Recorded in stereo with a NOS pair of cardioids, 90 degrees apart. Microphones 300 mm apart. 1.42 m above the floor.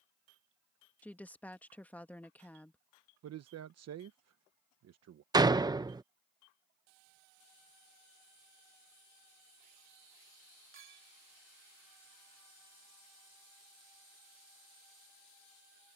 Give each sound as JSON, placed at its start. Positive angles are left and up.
{"t": 1.0, "sound": "a woman speaking", "azimuth_deg": 5}
{"t": 3.2, "sound": "a man speaking", "azimuth_deg": -55}
{"t": 5.3, "sound": "a door slam", "azimuth_deg": -15}
{"t": 10.7, "sound": "a clink", "azimuth_deg": -45}